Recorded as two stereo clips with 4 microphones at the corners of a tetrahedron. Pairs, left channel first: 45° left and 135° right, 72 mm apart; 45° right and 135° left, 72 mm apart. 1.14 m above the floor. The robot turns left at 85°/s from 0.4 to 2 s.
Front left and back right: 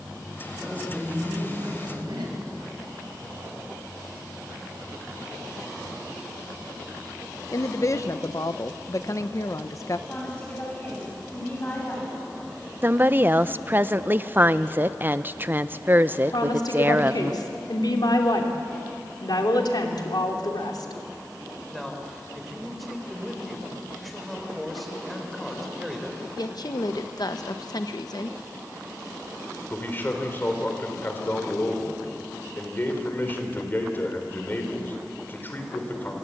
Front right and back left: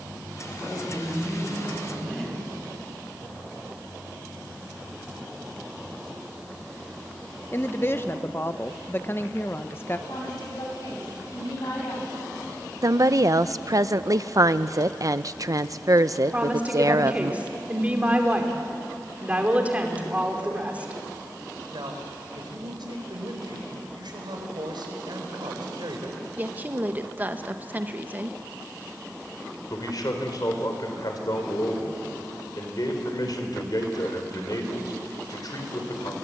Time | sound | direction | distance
0.6 | a man speaking | 10° right | 5.5 m
7.5 | a woman speaking | 10° left | 1.0 m
10.1 | a woman speaking | 20° right | 7.5 m
12.8 | a woman speaking | 165° left | 0.7 m
16.3 | a woman speaking | 65° left | 3 m
21.7 | a man speaking | 135° left | 4.5 m
26.4 | a woman speaking | 70° left | 0.9 m
29.7 | a man speaking | 15° right | 3.5 m